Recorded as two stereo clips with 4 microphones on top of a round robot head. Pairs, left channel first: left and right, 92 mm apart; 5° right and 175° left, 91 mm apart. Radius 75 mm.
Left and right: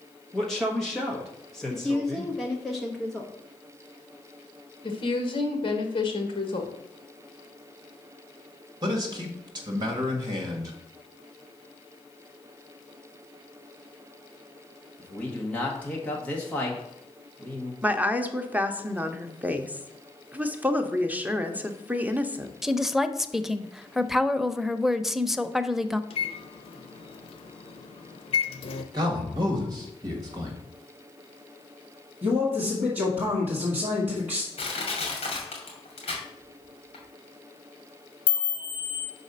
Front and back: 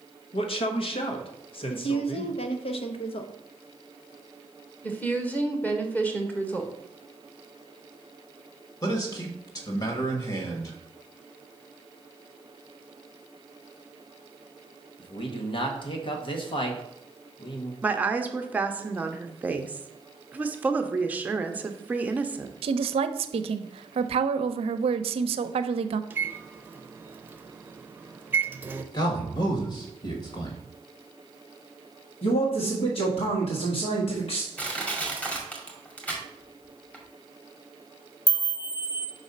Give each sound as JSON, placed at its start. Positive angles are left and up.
{"t": 0.3, "sound": "a man speaking", "azimuth_deg": 5, "distance_m": 1.3}
{"t": 1.7, "sound": "a woman speaking", "azimuth_deg": 0, "distance_m": 0.9}
{"t": 4.8, "sound": "a woman speaking", "azimuth_deg": 65, "distance_m": 1.5}
{"t": 8.8, "sound": "a man speaking", "azimuth_deg": -50, "distance_m": 1.5}
{"t": 15.0, "sound": "a man speaking", "azimuth_deg": 10, "distance_m": 1.5}
{"t": 17.8, "sound": "a woman speaking", "azimuth_deg": -140, "distance_m": 0.7}
{"t": 22.6, "sound": "a woman speaking", "azimuth_deg": 180, "distance_m": 0.5}
{"t": 26.1, "sound": "a microwave", "azimuth_deg": 105, "distance_m": 0.7}
{"t": 28.9, "sound": "a man speaking", "azimuth_deg": -45, "distance_m": 1.7}
{"t": 32.2, "sound": "a man speaking", "azimuth_deg": -15, "distance_m": 1.6}
{"t": 34.6, "sound": "crushing", "azimuth_deg": 70, "distance_m": 2.0}
{"t": 38.3, "sound": "a chime", "azimuth_deg": 55, "distance_m": 3.0}